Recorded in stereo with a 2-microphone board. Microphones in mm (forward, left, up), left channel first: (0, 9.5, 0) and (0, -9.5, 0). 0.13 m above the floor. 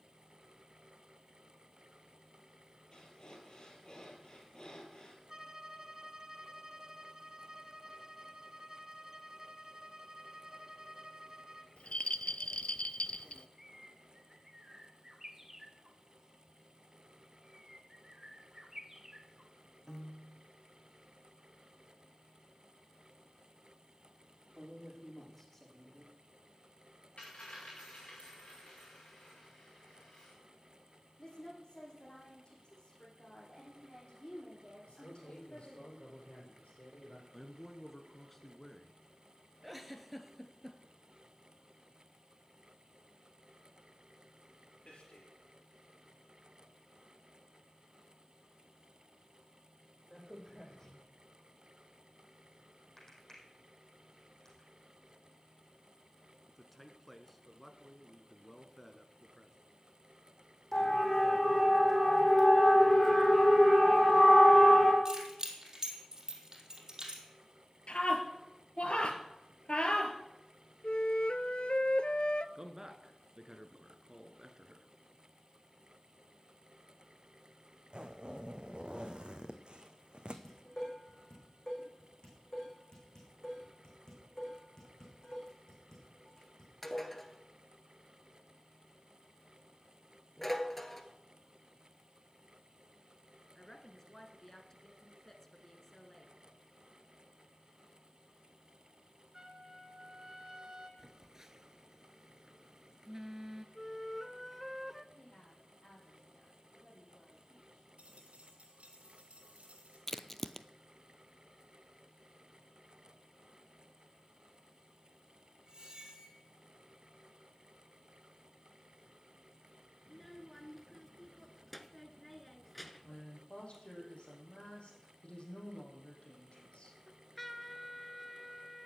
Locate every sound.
2.9 s breathing: 40° left (ahead or behind), 2.5 m
5.3 s a violin: 30° right (ahead or behind), 0.9 m
11.8 s a rattle: 70° left (ahead or behind), 0.6 m
13.6 s a bird: 20° right (ahead or behind), 1.0 m
19.9 s a piano: centre (ahead or behind), 2 m
24.6 s a man speaking: 10° left (ahead or behind), 5.5 m
27.2 s a dropped coin: 65° left (ahead or behind), 5.5 m
31.2 s a woman speaking: 45° left (ahead or behind), 7.5 m
34.9 s a man speaking: 70° left (ahead or behind), 5.5 m
37.3 s a man speaking: 10° left (ahead or behind), 1.4 m
39.6 s a giggle: 5° right (ahead or behind), 1.6 m
44.9 s a man speaking: 55° left (ahead or behind), 3 m
50.1 s a crack: 20° left (ahead or behind), 5 m
56.5 s a man speaking: centre (ahead or behind), 1.3 m
60.7 s a siren: 20° left (ahead or behind), 8 m; by 65.0 s 5° left (ahead or behind), 4 m
65.0 s keys jangling: 25° right (ahead or behind), 3 m
67.9 s a scream: 60° left (ahead or behind), 2.5 m
70.8 s a flute: 60° left (ahead or behind), 0.6 m
72.5 s a man speaking: 35° right (ahead or behind), 1.4 m
77.9 s a zipper: 50° right (ahead or behind), 1.5 m
80.5 s dishes clattering: 35° left (ahead or behind), 6 m
86.8 s dishes clattering: 10° left (ahead or behind), 1.3 m
93.5 s a woman speaking: 15° left (ahead or behind), 1.3 m
99.3 s a trumpet: 30° right (ahead or behind), 1.8 m
101.0 s a phone buzzing: 25° right (ahead or behind), 0.9 m
103.8 s a flute: 5° right (ahead or behind), 0.6 m
105.2 s a woman speaking: 45° left (ahead or behind), 6.5 m
108.0 s a dropped coin: 80° right, 2.5 m
110.1 s a crack: 15° left (ahead or behind), 0.6 m
115.7 s a squeak: 40° right (ahead or behind), 3 m
120.0 s a child speaking: centre (ahead or behind), 1.2 m
123.0 s a woman speaking: 55° left (ahead or behind), 5.5 m
127.1 s a trumpet: 5° left (ahead or behind), 0.8 m